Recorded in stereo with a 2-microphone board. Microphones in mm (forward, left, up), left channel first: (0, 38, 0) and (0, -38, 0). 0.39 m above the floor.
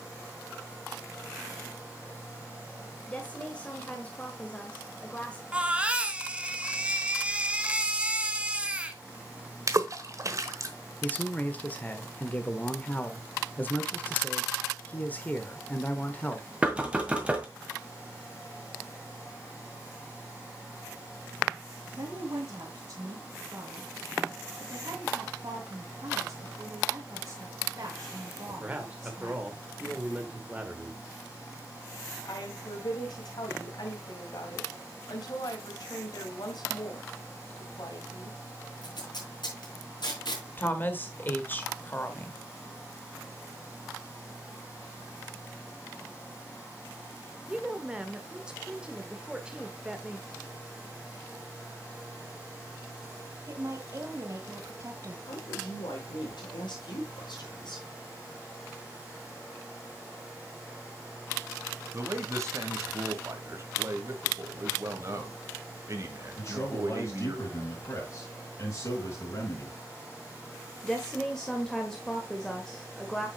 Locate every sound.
3.1 s a woman speaking: 15° left (ahead or behind), 1.7 m
5.5 s a baby crying: 15° right (ahead or behind), 1.3 m
9.7 s a splash: 45° right (ahead or behind), 1.2 m
11.0 s a man speaking: 20° left (ahead or behind), 1.3 m
16.6 s knocking: 15° right (ahead or behind), 1.7 m
21.9 s a woman speaking: 60° right (ahead or behind), 2.5 m
28.5 s a man speaking: 20° right (ahead or behind), 1.5 m
32.2 s a woman speaking: 60° left (ahead or behind), 3 m
38.8 s tape being pulled: 75° left (ahead or behind), 4.5 m
40.6 s a woman speaking: 25° left (ahead or behind), 1.6 m
47.5 s a woman speaking: 10° right (ahead or behind), 1.2 m
53.5 s a woman speaking: 45° right (ahead or behind), 2 m
55.3 s a woman speaking: 75° left (ahead or behind), 5 m
61.9 s a man speaking: 40° right (ahead or behind), 2 m
66.4 s a man speaking: 45° left (ahead or behind), 5 m
70.8 s a woman speaking: 5° left (ahead or behind), 1.6 m